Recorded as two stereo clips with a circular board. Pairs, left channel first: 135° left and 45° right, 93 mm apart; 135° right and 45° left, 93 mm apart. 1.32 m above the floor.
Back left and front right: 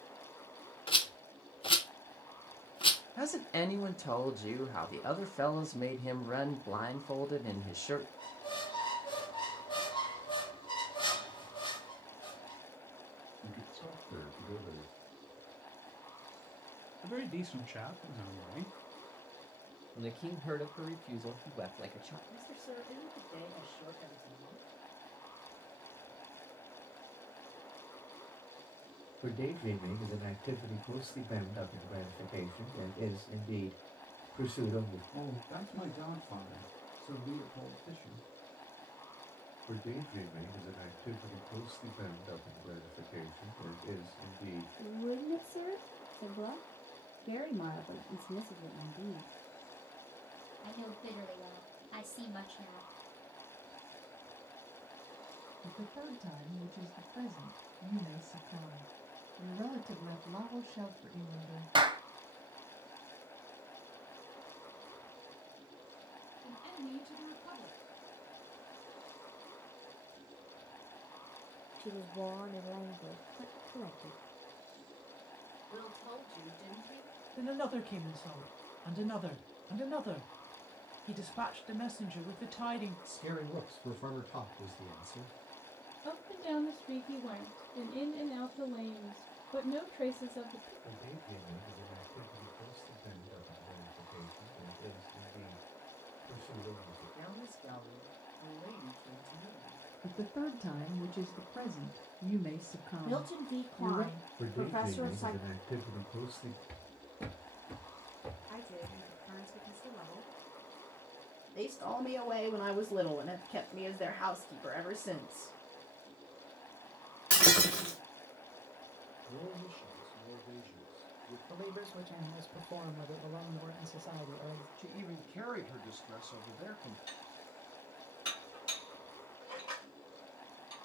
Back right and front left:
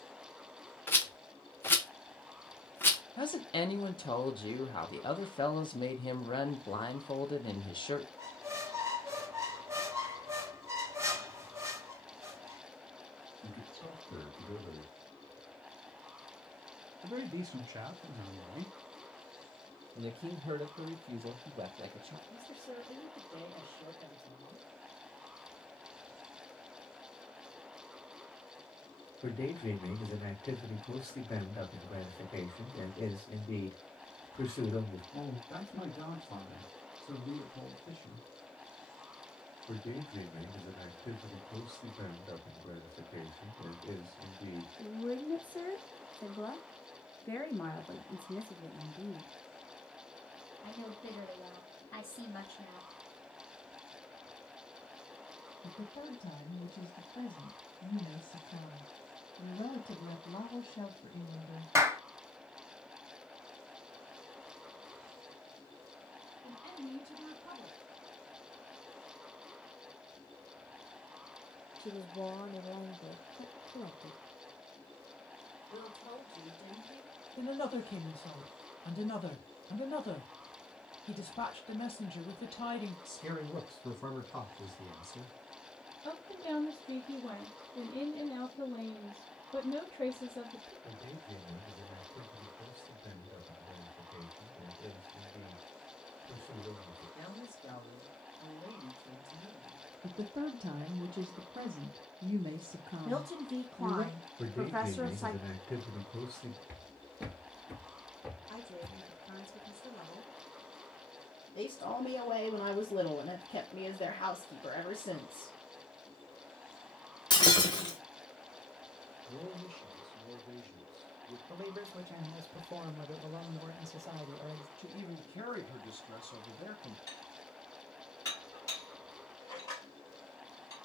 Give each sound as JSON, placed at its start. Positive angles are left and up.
{"t": 0.9, "sound": "a rattle", "azimuth_deg": 160, "distance_m": 0.6}
{"t": 3.2, "sound": "a woman speaking", "azimuth_deg": -165, "distance_m": 0.7}
{"t": 8.2, "sound": "a squeak", "azimuth_deg": 105, "distance_m": 0.6}
{"t": 13.4, "sound": "a man speaking", "azimuth_deg": -170, "distance_m": 3.0}
{"t": 17.0, "sound": "a man speaking", "azimuth_deg": 40, "distance_m": 0.5}
{"t": 19.9, "sound": "a man speaking", "azimuth_deg": 40, "distance_m": 0.8}
{"t": 22.3, "sound": "a man speaking", "azimuth_deg": 175, "distance_m": 1.9}
{"t": 29.2, "sound": "a man speaking", "azimuth_deg": 165, "distance_m": 2.5}
{"t": 35.1, "sound": "a man speaking", "azimuth_deg": 165, "distance_m": 2.0}
{"t": 39.7, "sound": "a man speaking", "azimuth_deg": 180, "distance_m": 2.5}
{"t": 44.8, "sound": "a woman speaking", "azimuth_deg": 155, "distance_m": 0.9}
{"t": 50.6, "sound": "a woman speaking", "azimuth_deg": 160, "distance_m": 2.5}
{"t": 55.6, "sound": "a woman speaking", "azimuth_deg": -110, "distance_m": 0.9}
{"t": 61.8, "sound": "a clap", "azimuth_deg": -15, "distance_m": 0.7}
{"t": 66.4, "sound": "a woman speaking", "azimuth_deg": 150, "distance_m": 1.9}
{"t": 71.8, "sound": "a woman speaking", "azimuth_deg": -160, "distance_m": 0.5}
{"t": 75.7, "sound": "a woman speaking", "azimuth_deg": -175, "distance_m": 2.5}
{"t": 77.4, "sound": "a woman speaking", "azimuth_deg": -140, "distance_m": 1.1}
{"t": 83.0, "sound": "a man speaking", "azimuth_deg": 140, "distance_m": 1.7}
{"t": 86.0, "sound": "a woman speaking", "azimuth_deg": 170, "distance_m": 1.5}
{"t": 90.8, "sound": "a man speaking", "azimuth_deg": 160, "distance_m": 3.0}
{"t": 97.2, "sound": "a man speaking", "azimuth_deg": 165, "distance_m": 1.6}
{"t": 100.0, "sound": "a woman speaking", "azimuth_deg": 70, "distance_m": 0.7}
{"t": 103.0, "sound": "a woman speaking", "azimuth_deg": 130, "distance_m": 0.8}
{"t": 104.4, "sound": "a man speaking", "azimuth_deg": 145, "distance_m": 1.5}
{"t": 106.7, "sound": "footsteps", "azimuth_deg": 70, "distance_m": 1.3}
{"t": 108.5, "sound": "a woman speaking", "azimuth_deg": -165, "distance_m": 3.0}
{"t": 111.5, "sound": "a man speaking", "azimuth_deg": -155, "distance_m": 0.8}
{"t": 117.3, "sound": "breaking glass", "azimuth_deg": -150, "distance_m": 1.5}
{"t": 119.3, "sound": "a man speaking", "azimuth_deg": 140, "distance_m": 1.5}
{"t": 121.5, "sound": "a man speaking", "azimuth_deg": -5, "distance_m": 0.7}
{"t": 124.8, "sound": "a man speaking", "azimuth_deg": -150, "distance_m": 1.4}
{"t": 127.1, "sound": "dishes clattering", "azimuth_deg": 175, "distance_m": 1.8}